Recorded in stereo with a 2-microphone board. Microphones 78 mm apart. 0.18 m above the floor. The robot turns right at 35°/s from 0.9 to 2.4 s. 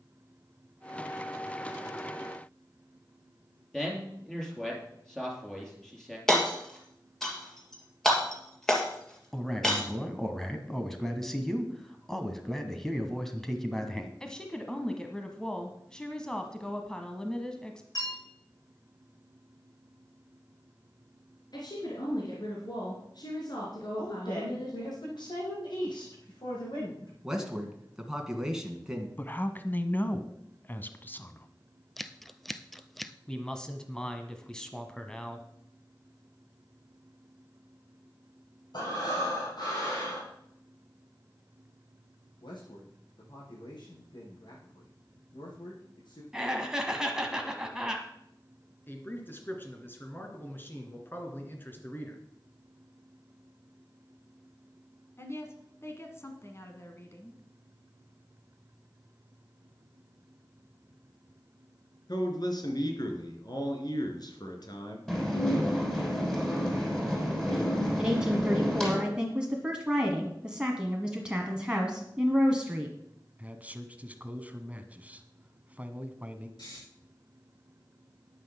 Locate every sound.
3.7 s a man speaking: 5° left (ahead or behind), 4 m
6.3 s hammering: 5° left (ahead or behind), 3 m
9.3 s a man speaking: 5° left (ahead or behind), 1.6 m
14.2 s a woman speaking: 10° left (ahead or behind), 1.2 m
17.9 s a bell: 50° left (ahead or behind), 7.5 m
21.5 s a woman speaking: 60° left (ahead or behind), 3 m
24.0 s a woman speaking: 75° left (ahead or behind), 8.5 m
27.2 s a man speaking: 5° right (ahead or behind), 2 m
29.2 s a man speaking: 25° left (ahead or behind), 1.1 m
32.0 s scissors: 5° left (ahead or behind), 0.6 m
33.3 s a man speaking: 10° left (ahead or behind), 1.5 m
38.7 s breathing: 60° left (ahead or behind), 7 m
42.4 s a man speaking: 75° left (ahead or behind), 8 m
46.3 s laughter: 10° right (ahead or behind), 1.4 m
48.9 s a man speaking: 25° left (ahead or behind), 2.5 m
55.2 s a woman speaking: 35° left (ahead or behind), 1.7 m
62.1 s a man speaking: 60° left (ahead or behind), 3 m
65.1 s dishes clattering: 10° left (ahead or behind), 6 m
68.0 s a woman speaking: 10° right (ahead or behind), 1.4 m
73.4 s a man speaking: 20° right (ahead or behind), 1.2 m
76.6 s snoring: 65° left (ahead or behind), 7.5 m